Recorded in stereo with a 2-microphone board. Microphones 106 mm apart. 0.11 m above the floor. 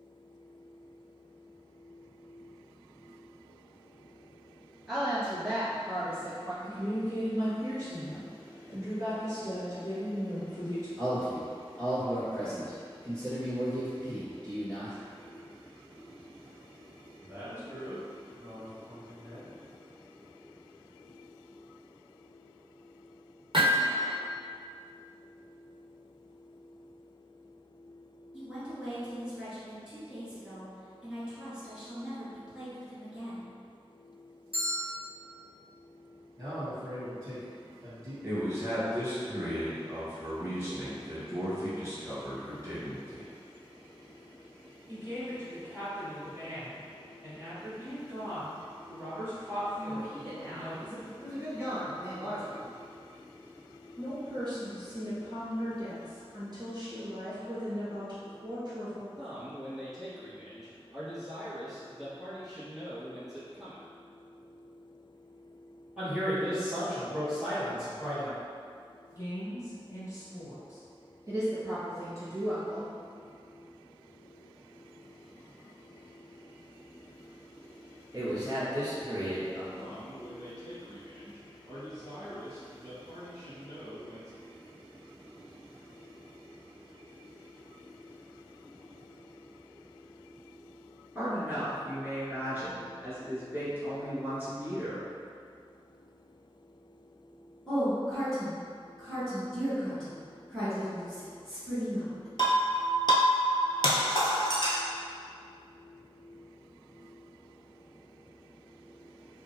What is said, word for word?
I'll answer that, Barbara said quietly. Communicated my fears to him, and drew back his letter to give him room for the each. All of you, all who are present, consider me worthy of pity, do you not? That's true. He went away to his regiment two days ago, and I trust I shall never be plagued with him again. Now I'm afraid it will take a deep... It was at this period of her reasoning that Dorothy discovered her dignity. He gave it to the captain of the band, and after he had gone, the robbers caught him. Repeat it now. It was a good gun, named Martha. No person was seen upon her death until she arrived within about a quarter of a... Some, when they take revenge, are desirous the party should know whence it cometh. On hearing this, Sergeant broke silence and cried out, "Games and sports." It is the proper thing to do, Uncle. It was at this period of um, when they take revenge, are desirous the party should know whence. Hard enough, you may imagine, as it is baked only once a year. "Oh, Carton, Carton, dear Carton," cried little Lucy, springing up.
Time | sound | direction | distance
4.9 | a woman speaking | 5° right (ahead or behind) | 1.5 m
6.6 | a woman speaking | 35° right (ahead or behind) | 2.0 m
11.0 | a man speaking | 10° left (ahead or behind) | 1.8 m
17.2 | a man speaking | 20° right (ahead or behind) | 1.4 m
23.5 | hammering | 60° right (ahead or behind) | 0.8 m
28.3 | a woman speaking | 10° right (ahead or behind) | 1.3 m
34.5 | a bell | 65° right (ahead or behind) | 1.3 m
36.4 | a man speaking | 35° right (ahead or behind) | 1.7 m
38.2 | a man speaking | 25° right (ahead or behind) | 1.2 m
44.9 | a woman speaking | 25° right (ahead or behind) | 1.8 m
49.8 | a woman speaking | 25° left (ahead or behind) | 1.1 m
51.2 | a man speaking | 25° right (ahead or behind) | 1.3 m
54.0 | a woman speaking | 45° right (ahead or behind) | 1.5 m
59.2 | a man speaking | 5° right (ahead or behind) | 1.5 m
66.0 | a man speaking | 10° right (ahead or behind) | 1.9 m
69.1 | a woman speaking | 30° left (ahead or behind) | 1.2 m
71.3 | a woman speaking | 35° right (ahead or behind) | 1.5 m
78.1 | a man speaking | 40° right (ahead or behind) | 1.6 m
79.7 | a man speaking | 35° right (ahead or behind) | 1.4 m
91.2 | a woman speaking | 15° right (ahead or behind) | 1.1 m
97.7 | a woman speaking | 5° left (ahead or behind) | 1.5 m
102.4 | breaking glass | 50° left (ahead or behind) | 0.7 m